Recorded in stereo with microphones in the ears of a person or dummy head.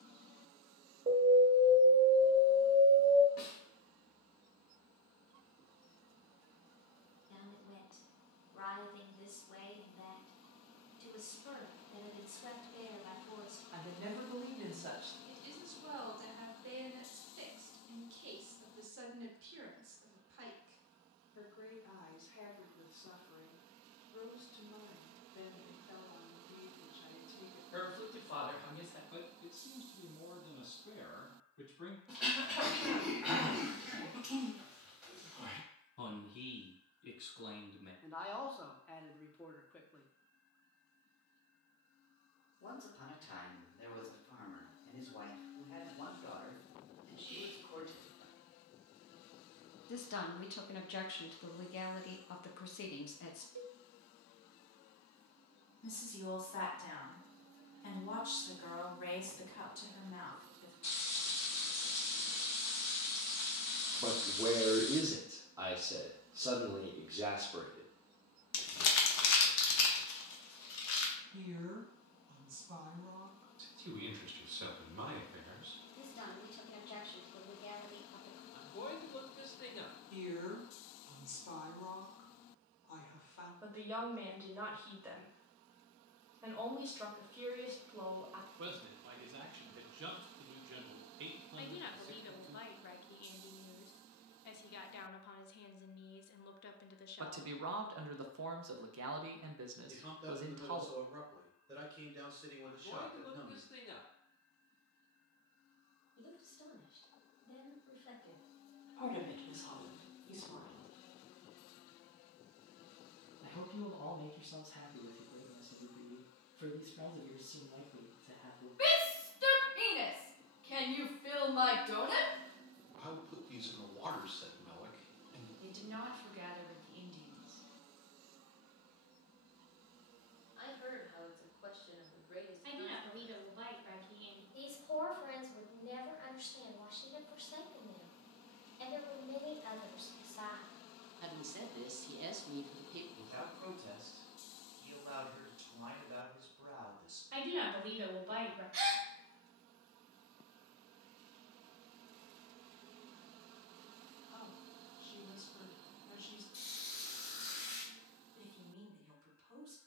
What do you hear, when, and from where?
1.1 s an alarm: 40° right (ahead or behind), 1.1 m
3.4 s a snare drum: 50° left (ahead or behind), 1.0 m
7.3 s a woman speaking: 80° left, 1.6 m
13.7 s a woman speaking: 50° right (ahead or behind), 1.0 m
15.3 s a woman speaking: 65° right (ahead or behind), 0.9 m
21.4 s a woman speaking: 75° left (ahead or behind), 1.5 m
27.7 s a woman speaking: 50° left (ahead or behind), 1.1 m
29.1 s a man speaking: 80° left, 1.8 m
32.1 s throat clearing: centre (ahead or behind), 1.0 m
36.0 s a man speaking: 50° left (ahead or behind), 1.1 m
38.0 s a man speaking: 10° left (ahead or behind), 0.6 m
42.6 s a man speaking: 55° left (ahead or behind), 1.6 m
47.2 s whispering: 65° right (ahead or behind), 0.8 m
49.9 s a woman speaking: 50° left (ahead or behind), 0.6 m
53.5 s a cowbell: 85° right, 0.5 m
55.8 s a woman speaking: 55° left (ahead or behind), 2.0 m
60.8 s frying: 40° left (ahead or behind), 1.3 m
64.0 s a man speaking: 15° right (ahead or behind), 0.6 m
68.5 s crumpling: 70° left (ahead or behind), 0.6 m
71.3 s a woman speaking: 65° right (ahead or behind), 1.3 m
73.6 s a man speaking: 70° right (ahead or behind), 1.0 m
76.0 s a woman speaking: 55° left (ahead or behind), 0.8 m
78.5 s a woman speaking: 55° left (ahead or behind), 0.9 m
80.1 s a woman speaking: 85° left, 1.3 m
83.6 s a woman speaking: 10° right (ahead or behind), 0.8 m
88.6 s a man speaking: 60° right (ahead or behind), 0.5 m
91.6 s a woman speaking: 55° left (ahead or behind), 0.6 m
97.2 s a man speaking: 70° right (ahead or behind), 0.5 m
99.9 s a man speaking: 20° right (ahead or behind), 0.9 m
102.6 s a woman speaking: 45° left (ahead or behind), 0.8 m
106.2 s a woman speaking: 60° left (ahead or behind), 1.8 m
109.0 s a woman speaking: 45° left (ahead or behind), 1.8 m
113.4 s a man speaking: 45° left (ahead or behind), 1.6 m
118.8 s a shout: 70° left (ahead or behind), 1.8 m
123.0 s a man speaking: centre (ahead or behind), 0.8 m
125.6 s a woman speaking: 65° right (ahead or behind), 1.1 m
130.6 s a woman speaking: 45° left (ahead or behind), 1.3 m
132.6 s a woman speaking: 50° right (ahead or behind), 1.3 m
134.5 s a woman speaking: 60° left (ahead or behind), 1.9 m
141.2 s a woman speaking: 50° right (ahead or behind), 0.6 m
143.2 s a man speaking: 70° right (ahead or behind), 1.1 m
147.3 s a woman speaking: 45° right (ahead or behind), 1.2 m
148.7 s a gasp: 70° right (ahead or behind), 0.6 m
154.3 s a woman speaking: 20° left (ahead or behind), 0.8 m
156.5 s a squeak: 50° left (ahead or behind), 1.8 m
158.3 s a woman speaking: 55° right (ahead or behind), 1.2 m